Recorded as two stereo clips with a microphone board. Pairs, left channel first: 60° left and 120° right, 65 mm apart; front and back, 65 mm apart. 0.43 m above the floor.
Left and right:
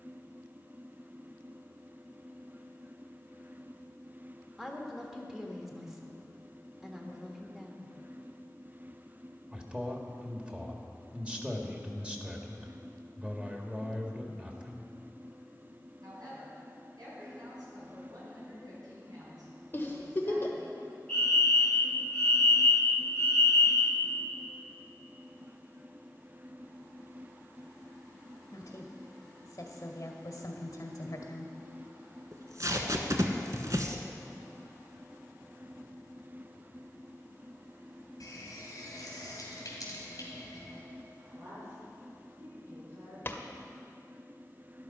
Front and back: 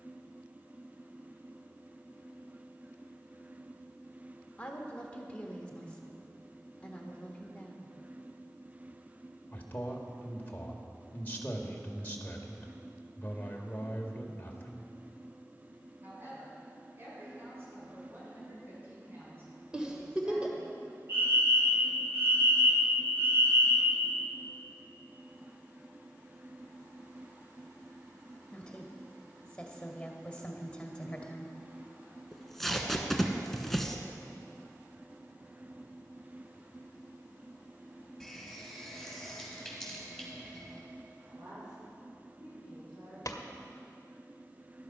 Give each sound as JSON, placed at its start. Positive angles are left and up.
{"t": 4.6, "sound": "a woman speaking", "azimuth_deg": -45, "distance_m": 1.4}
{"t": 9.5, "sound": "a man speaking", "azimuth_deg": -55, "distance_m": 1.4}
{"t": 16.0, "sound": "a woman speaking", "azimuth_deg": -125, "distance_m": 4.5}
{"t": 19.7, "sound": "a giggle", "azimuth_deg": 110, "distance_m": 1.3}
{"t": 21.1, "sound": "a fire alarm", "azimuth_deg": 135, "distance_m": 3.5}
{"t": 28.5, "sound": "a woman speaking", "azimuth_deg": 70, "distance_m": 1.9}
{"t": 32.3, "sound": "tape being pulled", "azimuth_deg": -85, "distance_m": 1.1}
{"t": 38.2, "sound": "a running tap", "azimuth_deg": 90, "distance_m": 3.5}
{"t": 41.2, "sound": "a woman speaking", "azimuth_deg": -165, "distance_m": 5.5}
{"t": 43.2, "sound": "a pop", "azimuth_deg": 15, "distance_m": 0.9}